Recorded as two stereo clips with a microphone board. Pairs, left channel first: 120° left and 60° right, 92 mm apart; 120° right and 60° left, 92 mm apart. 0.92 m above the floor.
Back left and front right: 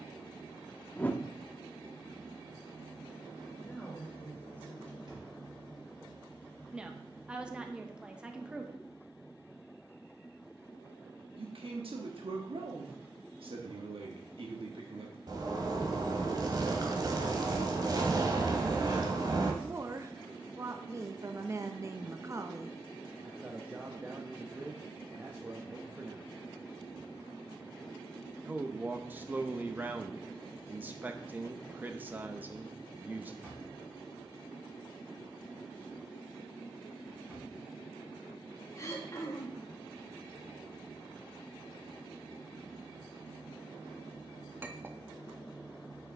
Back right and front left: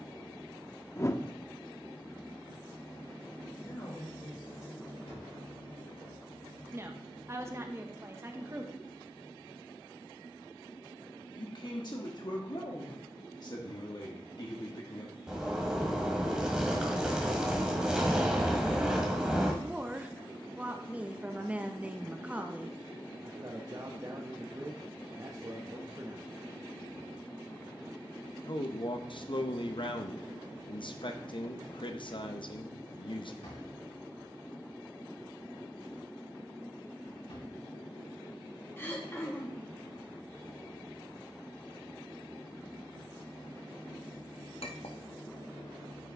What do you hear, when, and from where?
1.0 s a whoosh: 170° right, 0.5 m
3.6 s a woman speaking: 165° right, 3 m
5.1 s a drawer: 100° right, 5 m
6.7 s a woman speaking: 15° left, 1.0 m
11.4 s a man speaking: 80° right, 1.2 m
15.3 s a zipper: 20° right, 1.4 m
19.6 s a woman speaking: 10° right, 0.7 m
23.2 s a man speaking: 10° left, 0.8 m
28.4 s a man speaking: 130° right, 0.7 m
33.4 s a drawer: 125° right, 4.5 m
38.8 s throat clearing: 175° left, 1.2 m
44.6 s a clink: 130° right, 0.7 m